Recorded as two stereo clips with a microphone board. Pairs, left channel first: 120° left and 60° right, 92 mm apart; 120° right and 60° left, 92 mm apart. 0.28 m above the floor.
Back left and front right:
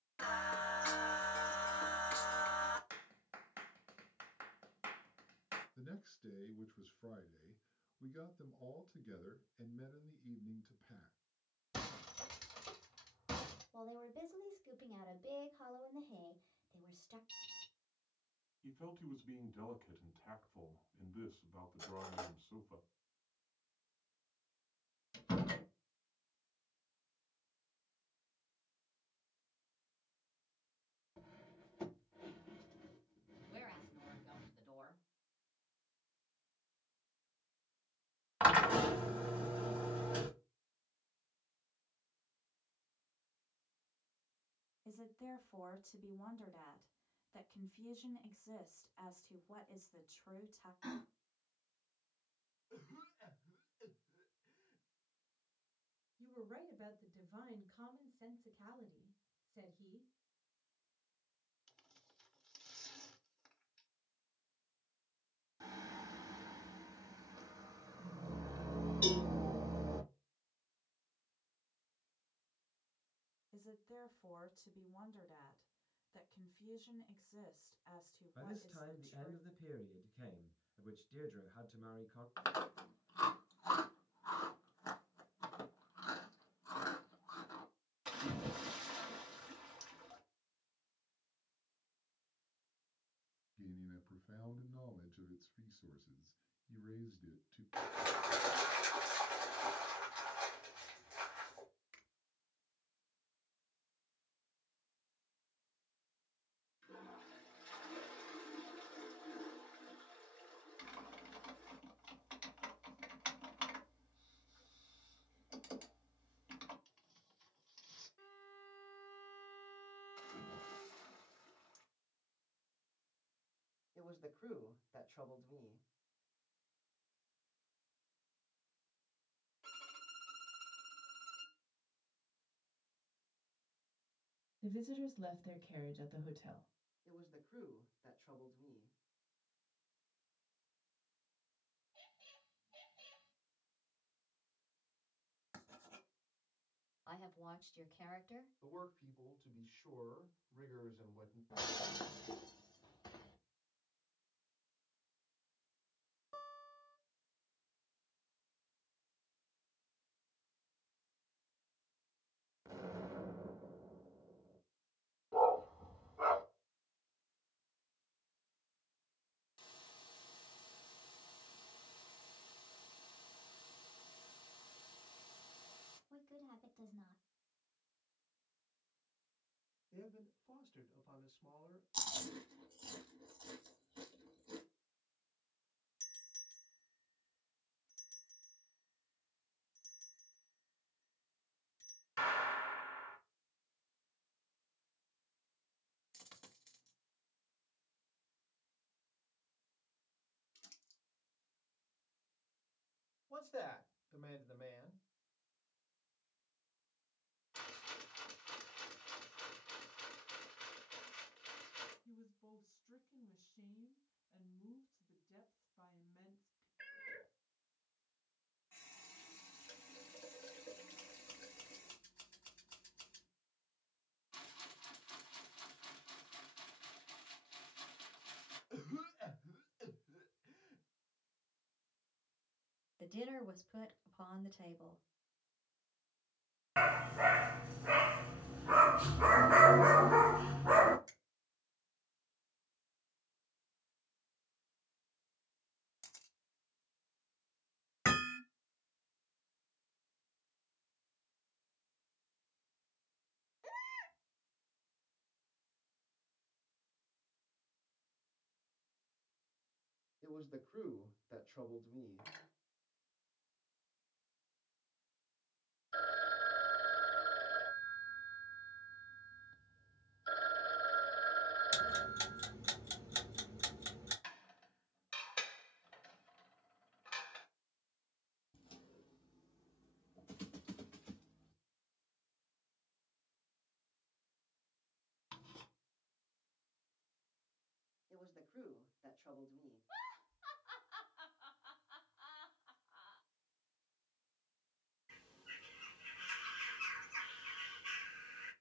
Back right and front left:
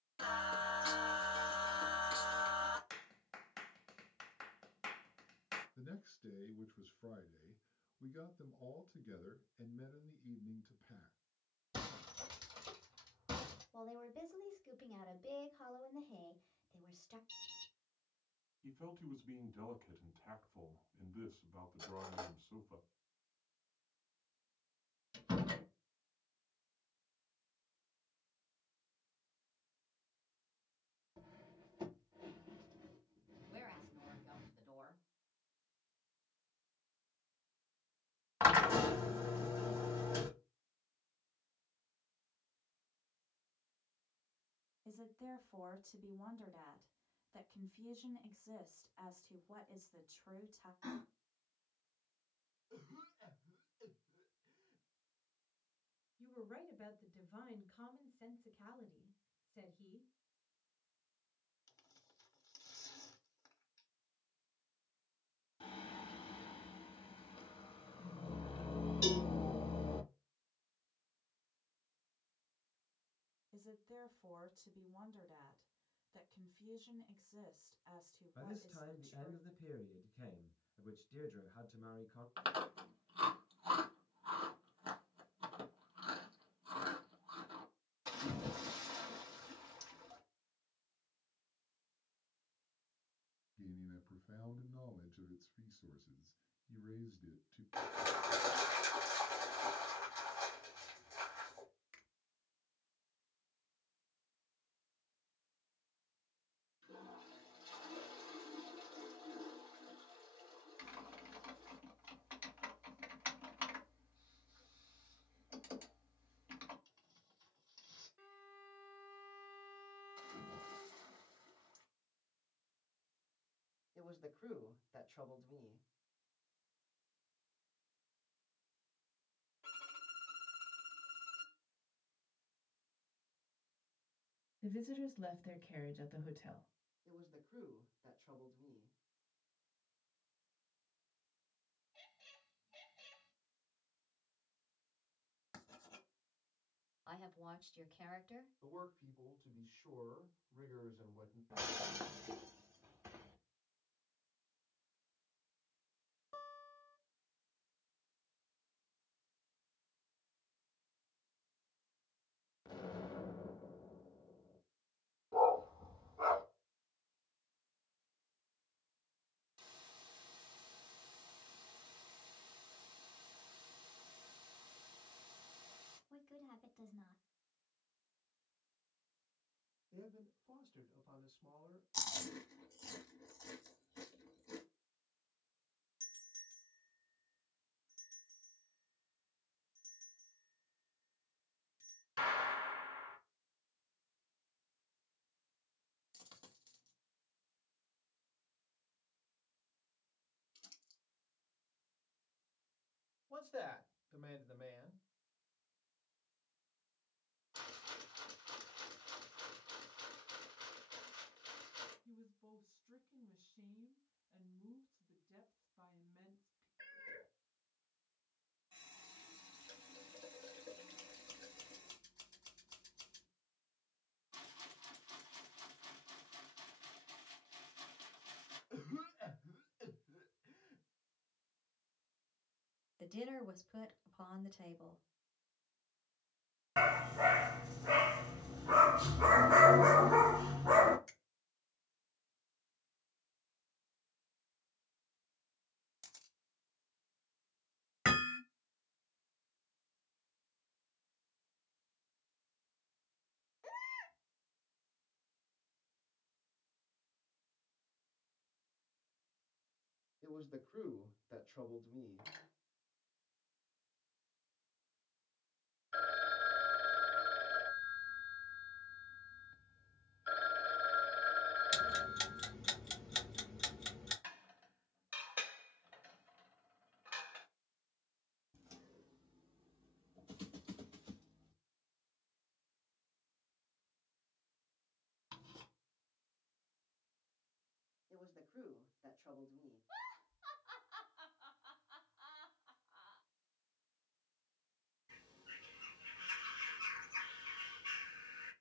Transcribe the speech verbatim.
The next day, which was Friday, we got them all together and met in the evening to pack. While they were busily scooping out a big hollow in the hay, they were stuck. He felt he was being delicate and tactful in this about the drawing room sofa. Where asked Nora to go to the door? Is it therefore to be wondered at that confusion exists as to what is the true type? You were right about the divine commonsensicality, said he. Is it therefore to be wondered at that confusion exists as to what is the truth? By this time, the end of the period came at which Deirdre had to marry Con... Gaining a profound knowledge of its resources, he raised it to... It was the crew that troubled me. The visitors left their carriage at the hotel. It was the crew that troubled me. I have watched your character. The work people, to be sure, riggers and whatnot. What good habit does not? They have been fostered upon a smaller... What's that? Demanded the man. He was both stricken with shame and moved to the depths by immense The dinner was put upon the table. It was the crew that troubled me. It was the crew that troubled me.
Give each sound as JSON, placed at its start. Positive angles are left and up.
{"t": 0.2, "sound": "singing", "azimuth_deg": 50, "distance_m": 1.1}
{"t": 2.9, "sound": "a clap", "azimuth_deg": -30, "distance_m": 0.8}
{"t": 5.8, "sound": "a man speaking", "azimuth_deg": -160, "distance_m": 1.7}
{"t": 11.7, "sound": "breaking glass", "azimuth_deg": 30, "distance_m": 1.5}
{"t": 13.7, "sound": "a woman speaking", "azimuth_deg": -40, "distance_m": 1.4}
{"t": 17.3, "sound": "an alarm", "azimuth_deg": 15, "distance_m": 1.8}
{"t": 18.6, "sound": "a man speaking", "azimuth_deg": 15, "distance_m": 1.8}
{"t": 21.8, "sound": "cutlery clinking", "azimuth_deg": 65, "distance_m": 1.1}
{"t": 25.1, "sound": "a door slam", "azimuth_deg": 80, "distance_m": 1.9}
{"t": 31.2, "sound": "cutlery clinking", "azimuth_deg": 35, "distance_m": 1.5}
{"t": 33.5, "sound": "a woman speaking", "azimuth_deg": 15, "distance_m": 1.9}
{"t": 38.4, "sound": "a drill", "azimuth_deg": 10, "distance_m": 1.6}
{"t": 44.9, "sound": "a woman speaking", "azimuth_deg": 80, "distance_m": 1.7}
{"t": 50.8, "sound": "a gasp", "azimuth_deg": 30, "distance_m": 2.0}
{"t": 52.7, "sound": "a cough", "azimuth_deg": 55, "distance_m": 1.7}
{"t": 56.2, "sound": "a woman speaking", "azimuth_deg": -60, "distance_m": 1.6}
{"t": 61.7, "sound": "tearing paper", "azimuth_deg": -155, "distance_m": 0.6}
{"t": 65.6, "sound": "singing", "azimuth_deg": -110, "distance_m": 0.6}
{"t": 69.0, "sound": "a cowbell", "azimuth_deg": 60, "distance_m": 2.0}
{"t": 73.5, "sound": "a woman speaking", "azimuth_deg": 75, "distance_m": 1.9}
{"t": 78.3, "sound": "a man speaking", "azimuth_deg": -155, "distance_m": 1.5}
{"t": 82.4, "sound": "chewing", "azimuth_deg": 65, "distance_m": 0.8}
{"t": 88.0, "sound": "a splash", "azimuth_deg": 25, "distance_m": 2.0}
{"t": 93.6, "sound": "a man speaking", "azimuth_deg": -140, "distance_m": 1.5}
{"t": 97.7, "sound": "crushing", "azimuth_deg": 15, "distance_m": 1.1}
{"t": 101.9, "sound": "a finger snap", "azimuth_deg": 0, "distance_m": 0.9}
{"t": 106.8, "sound": "a toilet flushing", "azimuth_deg": 45, "distance_m": 1.3}
{"t": 110.8, "sound": "typing on a keyboard", "azimuth_deg": 10, "distance_m": 1.5}
{"t": 116.8, "sound": "tearing paper", "azimuth_deg": 30, "distance_m": 2.0}
{"t": 118.2, "sound": "a violin", "azimuth_deg": 100, "distance_m": 0.7}
{"t": 120.2, "sound": "a splash", "azimuth_deg": 40, "distance_m": 1.5}
{"t": 124.0, "sound": "a man speaking", "azimuth_deg": 155, "distance_m": 0.9}
{"t": 129.6, "sound": "a violin", "azimuth_deg": 25, "distance_m": 1.8}
{"t": 134.6, "sound": "a woman speaking", "azimuth_deg": -60, "distance_m": 1.5}
{"t": 137.1, "sound": "a man speaking", "azimuth_deg": 55, "distance_m": 1.8}
{"t": 141.9, "sound": "a squeak", "azimuth_deg": -30, "distance_m": 1.0}
{"t": 145.5, "sound": "writing", "azimuth_deg": -105, "distance_m": 0.9}
{"t": 147.1, "sound": "a woman speaking", "azimuth_deg": 115, "distance_m": 1.1}
{"t": 148.6, "sound": "a man speaking", "azimuth_deg": 35, "distance_m": 1.9}
{"t": 151.5, "sound": "breaking glass", "azimuth_deg": 110, "distance_m": 0.5}
{"t": 156.3, "sound": "a guitar", "azimuth_deg": -175, "distance_m": 0.6}
{"t": 162.7, "sound": "an explosion", "azimuth_deg": -100, "distance_m": 0.6}
{"t": 165.3, "sound": "a dog barking", "azimuth_deg": 20, "distance_m": 1.4}
{"t": 169.6, "sound": "a hiss", "azimuth_deg": 90, "distance_m": 0.6}
{"t": 176.1, "sound": "a woman speaking", "azimuth_deg": -15, "distance_m": 1.2}
{"t": 179.9, "sound": "a man speaking", "azimuth_deg": 65, "distance_m": 1.6}
{"t": 181.9, "sound": "chewing", "azimuth_deg": -70, "distance_m": 0.8}
{"t": 186.0, "sound": "a doorbell", "azimuth_deg": 85, "distance_m": 1.8}
{"t": 192.2, "sound": "a gunshot", "azimuth_deg": 65, "distance_m": 1.6}
{"t": 196.1, "sound": "a dropped coin", "azimuth_deg": 35, "distance_m": 0.9}
{"t": 200.6, "sound": "crumpling", "azimuth_deg": 55, "distance_m": 1.1}
{"t": 203.3, "sound": "a man speaking", "azimuth_deg": 105, "distance_m": 1.2}
{"t": 207.5, "sound": "a rattle", "azimuth_deg": 40, "distance_m": 1.8}
{"t": 212.1, "sound": "a woman speaking", "azimuth_deg": 95, "distance_m": 1.6}
{"t": 216.8, "sound": "a cat meowing", "azimuth_deg": 15, "distance_m": 0.5}
{"t": 218.7, "sound": "a running tap", "azimuth_deg": 55, "distance_m": 1.3}
{"t": 221.0, "sound": "scissors", "azimuth_deg": 55, "distance_m": 2.0}
{"t": 224.3, "sound": "a rattle", "azimuth_deg": 25, "distance_m": 1.9}
{"t": 228.7, "sound": "a cough", "azimuth_deg": -140, "distance_m": 1.2}
{"t": 233.0, "sound": "a woman speaking", "azimuth_deg": -5, "distance_m": 1.0}
{"t": 236.8, "sound": "a dog barking", "azimuth_deg": 15, "distance_m": 0.9}
{"t": 241.1, "sound": "a finger snap", "azimuth_deg": -35, "distance_m": 1.3}
{"t": 246.0, "sound": "a camera shutter", "azimuth_deg": 75, "distance_m": 0.5}
{"t": 248.1, "sound": "hammering", "azimuth_deg": 120, "distance_m": 1.1}
{"t": 253.6, "sound": "a baby crying", "azimuth_deg": -170, "distance_m": 1.1}
{"t": 260.2, "sound": "a man speaking", "azimuth_deg": 180, "distance_m": 1.0}
{"t": 262.2, "sound": "cutlery clinking", "azimuth_deg": 55, "distance_m": 1.6}
{"t": 265.9, "sound": "a phone ringing", "azimuth_deg": 120, "distance_m": 0.8}
{"t": 271.7, "sound": "ticking", "azimuth_deg": -35, "distance_m": 1.1}
{"t": 274.2, "sound": "dishes clattering", "azimuth_deg": 65, "distance_m": 0.6}
{"t": 278.5, "sound": "footsteps", "azimuth_deg": 120, "distance_m": 0.7}
{"t": 285.3, "sound": "ticking", "azimuth_deg": 45, "distance_m": 2.0}
{"t": 288.1, "sound": "a man speaking", "azimuth_deg": 25, "distance_m": 1.3}
{"t": 289.9, "sound": "a giggle", "azimuth_deg": 65, "distance_m": 2.0}
{"t": 295.1, "sound": "a bird", "azimuth_deg": 30, "distance_m": 2.0}